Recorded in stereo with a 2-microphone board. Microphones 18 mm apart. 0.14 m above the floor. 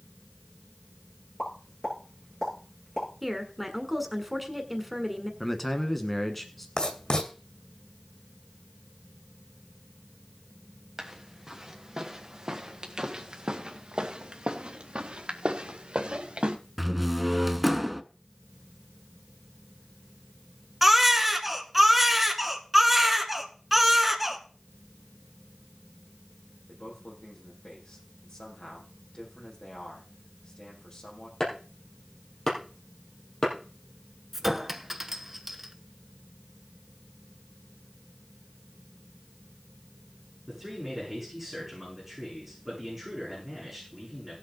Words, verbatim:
Here, my uncle's unfortunate infirmity... From the time of his marriage... They both look things in the face, and somehow, different as they are, stand for somewhat... The three made a hasty search among the trees, but the intruder had vanished, leaving no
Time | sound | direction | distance
1.4 | a pop | 40° left (ahead or behind) | 7 m
3.2 | a woman speaking | 5° right (ahead or behind) | 1.6 m
5.4 | a man speaking | 10° left (ahead or behind) | 1.0 m
6.8 | writing | 50° left (ahead or behind) | 1.8 m
11.0 | footsteps | 20° right (ahead or behind) | 3 m
16.8 | a door slam | 5° right (ahead or behind) | 0.8 m
20.8 | a baby crying | 5° right (ahead or behind) | 1.4 m
26.7 | a man speaking | 50° left (ahead or behind) | 5.5 m
31.4 | chopping | 40° left (ahead or behind) | 3.5 m
34.3 | a clink | 10° right (ahead or behind) | 0.9 m
40.5 | a man speaking | 5° right (ahead or behind) | 9 m